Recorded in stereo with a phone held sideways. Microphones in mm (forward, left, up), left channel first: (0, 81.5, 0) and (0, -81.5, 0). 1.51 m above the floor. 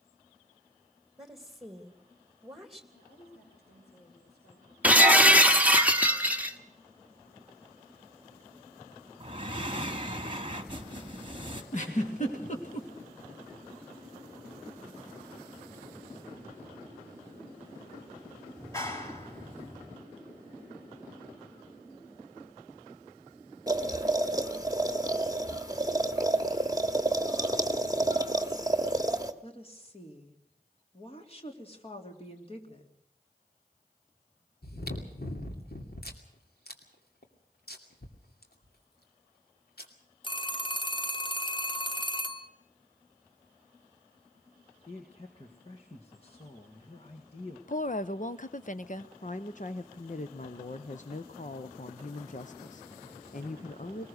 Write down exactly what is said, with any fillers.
Let us see. Why should... Why should his father be indignant? He had kept her freshness of soul and her ideal. Pour over one cup of vinegar. The crime which I have committed, my lord, has no call upon human justice, and you can only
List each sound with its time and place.
1.2 s a woman speaking: centre (ahead or behind), 3 m
2.9 s a woman speaking: 85° left, 6 m
4.8 s breaking glass: 10° right (ahead or behind), 1.2 m
9.2 s breathing: 30° right (ahead or behind), 1.4 m
11.7 s a giggle: 50° left (ahead or behind), 3 m
18.6 s a clap: 20° left (ahead or behind), 4.5 m
23.7 s boiling: 20° right (ahead or behind), 1.3 m
29.4 s a woman speaking: 35° left (ahead or behind), 3 m
34.6 s chewing: 75° left (ahead or behind), 2.5 m
40.2 s a phone ringing: 30° left (ahead or behind), 1.0 m
44.9 s a man speaking: 40° left (ahead or behind), 1.9 m
47.7 s a woman speaking: 50° left (ahead or behind), 0.7 m
49.2 s a woman speaking: 50° left (ahead or behind), 0.8 m